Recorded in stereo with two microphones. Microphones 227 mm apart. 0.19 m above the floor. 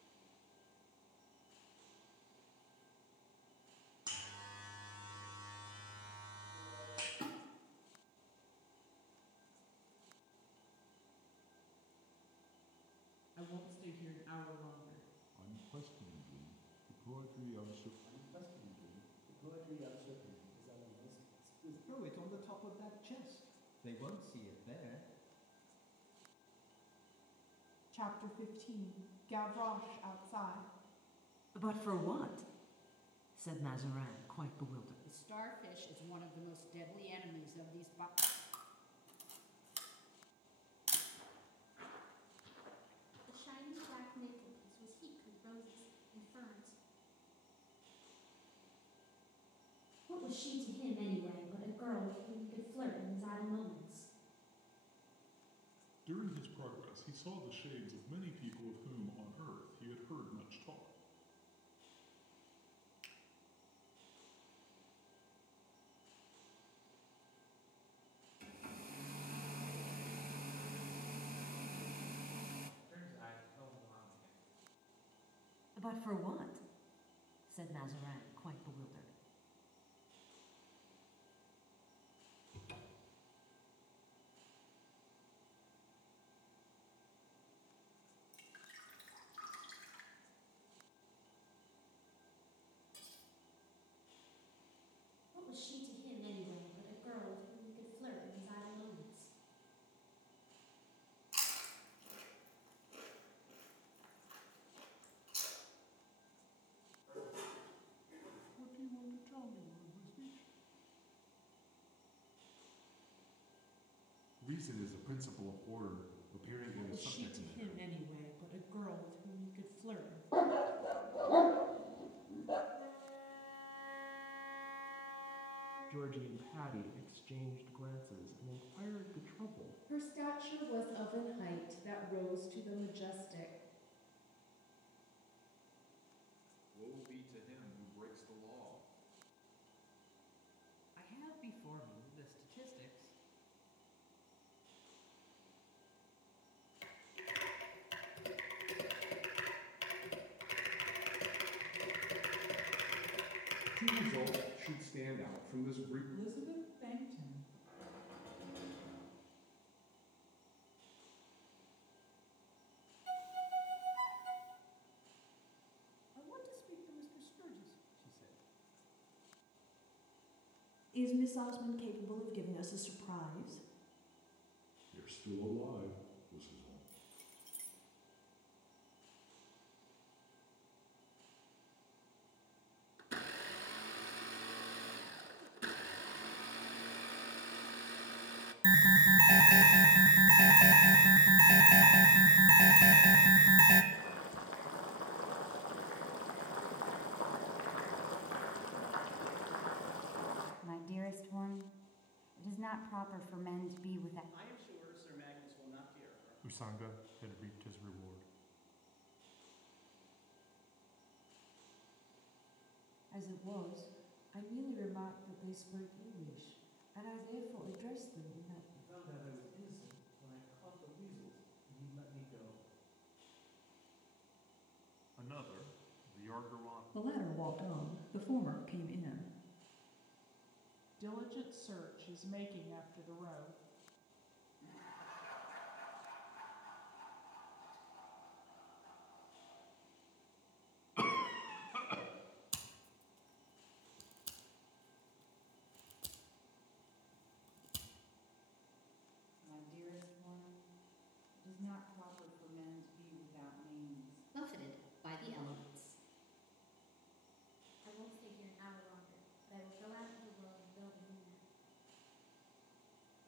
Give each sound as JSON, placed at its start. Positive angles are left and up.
{"t": 4.1, "sound": "a buzzer", "side_deg": -20, "distance_m": 3.5}
{"t": 7.2, "sound": "a splash", "side_deg": -45, "distance_m": 2.5}
{"t": 13.4, "sound": "a woman speaking", "side_deg": 55, "distance_m": 1.9}
{"t": 15.3, "sound": "a man speaking", "side_deg": -30, "distance_m": 1.2}
{"t": 18.0, "sound": "a man speaking", "side_deg": -50, "distance_m": 5.0}
{"t": 21.9, "sound": "a man speaking", "side_deg": 35, "distance_m": 1.3}
{"t": 27.9, "sound": "a woman speaking", "side_deg": 30, "distance_m": 1.1}
{"t": 31.6, "sound": "a woman speaking", "side_deg": 5, "distance_m": 1.5}
{"t": 35.0, "sound": "a woman speaking", "side_deg": 40, "distance_m": 1.6}
{"t": 38.2, "sound": "a camera shutter", "side_deg": -30, "distance_m": 1.4}
{"t": 41.1, "sound": "footsteps", "side_deg": -65, "distance_m": 7.0}
{"t": 43.3, "sound": "a woman speaking", "side_deg": -20, "distance_m": 3.0}
{"t": 50.1, "sound": "a woman speaking", "side_deg": 10, "distance_m": 5.0}
{"t": 56.1, "sound": "a man speaking", "side_deg": -35, "distance_m": 2.5}
{"t": 63.0, "sound": "a finger snap", "side_deg": -35, "distance_m": 1.3}
{"t": 68.4, "sound": "a hair dryer", "side_deg": -45, "distance_m": 0.9}
{"t": 72.8, "sound": "a man speaking", "side_deg": 20, "distance_m": 5.5}
{"t": 75.8, "sound": "a woman speaking", "side_deg": -5, "distance_m": 1.6}
{"t": 82.5, "sound": "a cupboard door", "side_deg": 45, "distance_m": 1.2}
{"t": 88.3, "sound": "dripping", "side_deg": 65, "distance_m": 3.0}
{"t": 92.9, "sound": "cutlery clinking", "side_deg": -65, "distance_m": 6.5}
{"t": 95.3, "sound": "a woman speaking", "side_deg": -60, "distance_m": 6.5}
{"t": 101.3, "sound": "chewing", "side_deg": -30, "distance_m": 2.5}
{"t": 107.1, "sound": "dishes clattering", "side_deg": -50, "distance_m": 7.0}
{"t": 108.6, "sound": "a man speaking", "side_deg": 10, "distance_m": 1.3}
{"t": 114.4, "sound": "a man speaking", "side_deg": -25, "distance_m": 1.6}
{"t": 116.8, "sound": "a woman speaking", "side_deg": -40, "distance_m": 2.0}
{"t": 120.3, "sound": "a dog barking", "side_deg": 20, "distance_m": 1.4}
{"t": 122.7, "sound": "a flute", "side_deg": 75, "distance_m": 4.0}
{"t": 125.9, "sound": "a woman speaking", "side_deg": -10, "distance_m": 1.3}
{"t": 129.9, "sound": "a woman speaking", "side_deg": 55, "distance_m": 3.5}
{"t": 136.7, "sound": "a man speaking", "side_deg": -50, "distance_m": 3.0}
{"t": 141.0, "sound": "a man speaking", "side_deg": 45, "distance_m": 1.5}
{"t": 146.8, "sound": "typing on a keyboard", "side_deg": 80, "distance_m": 1.4}
{"t": 153.8, "sound": "a man speaking", "side_deg": -55, "distance_m": 3.0}
{"t": 156.1, "sound": "a woman speaking", "side_deg": -55, "distance_m": 7.0}
{"t": 157.7, "sound": "knocking", "side_deg": -10, "distance_m": 5.5}
{"t": 163.1, "sound": "a violin", "side_deg": -35, "distance_m": 0.5}
{"t": 166.2, "sound": "a man speaking", "side_deg": 20, "distance_m": 1.2}
{"t": 170.9, "sound": "a woman speaking", "side_deg": 35, "distance_m": 1.3}
{"t": 174.9, "sound": "a man speaking", "side_deg": -70, "distance_m": 3.5}
{"t": 176.9, "sound": "keys jangling", "side_deg": -40, "distance_m": 1.1}
{"t": 183.0, "sound": "a blender", "side_deg": -60, "distance_m": 0.7}
{"t": 188.6, "sound": "an alarm", "side_deg": -20, "distance_m": 0.7}
{"t": 193.9, "sound": "boiling", "side_deg": 75, "distance_m": 1.1}
{"t": 200.6, "sound": "a woman speaking", "side_deg": 10, "distance_m": 1.0}
{"t": 204.3, "sound": "a man speaking", "side_deg": -50, "distance_m": 3.5}
{"t": 206.4, "sound": "a man speaking", "side_deg": -10, "distance_m": 1.1}
{"t": 213.1, "sound": "a woman speaking", "side_deg": -15, "distance_m": 1.4}
{"t": 218.7, "sound": "a man speaking", "side_deg": -15, "distance_m": 5.5}
{"t": 225.2, "sound": "a man speaking", "side_deg": -10, "distance_m": 1.2}
{"t": 226.9, "sound": "a woman speaking", "side_deg": 35, "distance_m": 1.4}
{"t": 231.0, "sound": "a woman speaking", "side_deg": -20, "distance_m": 1.0}
{"t": 234.6, "sound": "laughter", "side_deg": 65, "distance_m": 4.0}
{"t": 241.0, "sound": "a cough", "side_deg": 10, "distance_m": 2.0}
{"t": 242.5, "sound": "scissors", "side_deg": -70, "distance_m": 1.1}
{"t": 249.4, "sound": "a woman speaking", "side_deg": -35, "distance_m": 4.5}
{"t": 254.3, "sound": "a woman speaking", "side_deg": -40, "distance_m": 3.5}
{"t": 257.8, "sound": "a woman speaking", "side_deg": -20, "distance_m": 3.0}